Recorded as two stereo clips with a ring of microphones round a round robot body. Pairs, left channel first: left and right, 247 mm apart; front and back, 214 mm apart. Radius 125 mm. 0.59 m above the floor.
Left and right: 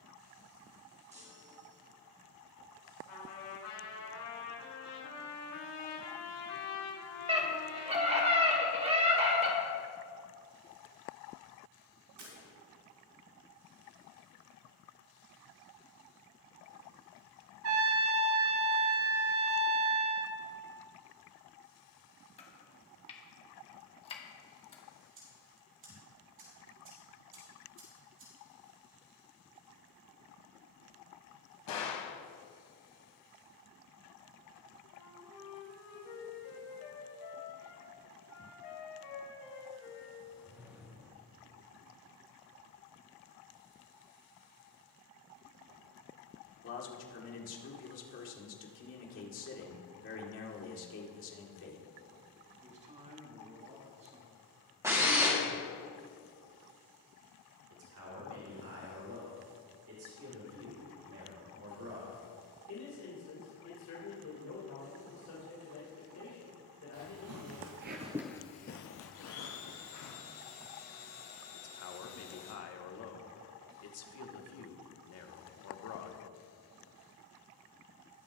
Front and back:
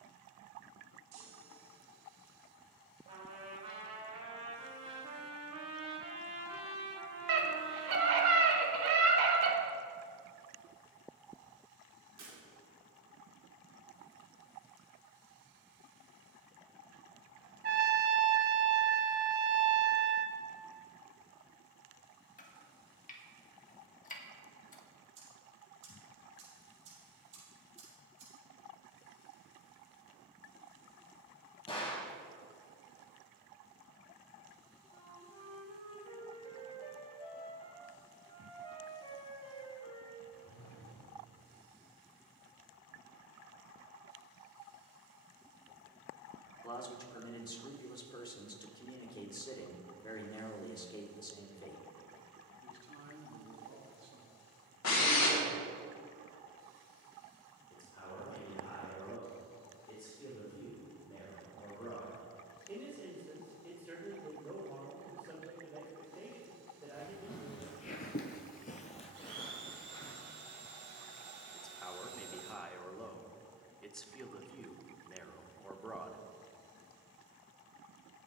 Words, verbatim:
Laws which permitted scrupulous persons to communicate sitting very narrowly escaped the same fate. Its power may be high or low. Its field of view narrow or broad. In this instance, it certainly was no longer subject to expectation that I didn't Its power may be high or low. Its field of view narrow or broad.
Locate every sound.
1.1 s a chime: 155° right, 2 m
3.1 s a trumpet: 120° left, 3.5 m
7.3 s a scream: 155° right, 1.8 m
12.2 s breaking glass: 110° right, 3.5 m
17.6 s a trumpet: 125° right, 0.6 m
22.4 s chopping: 30° left, 1.3 m
25.2 s ticking: 130° right, 4 m
31.7 s a gunshot: 65° left, 1.8 m
34.9 s a flute: 65° left, 2 m
40.2 s a whoosh: 10° right, 1.8 m
46.6 s a man speaking: 65° left, 2 m
52.6 s a man speaking: 150° right, 1.7 m
54.8 s a drill: 10° right, 3 m
57.7 s a man speaking: 70° right, 3 m
62.7 s a man speaking: 100° left, 3 m
66.9 s footsteps: 80° right, 1.6 m; by 70.1 s 75° left, 2.5 m
69.1 s a blender: 145° left, 2.5 m
71.5 s a man speaking: 85° left, 1.3 m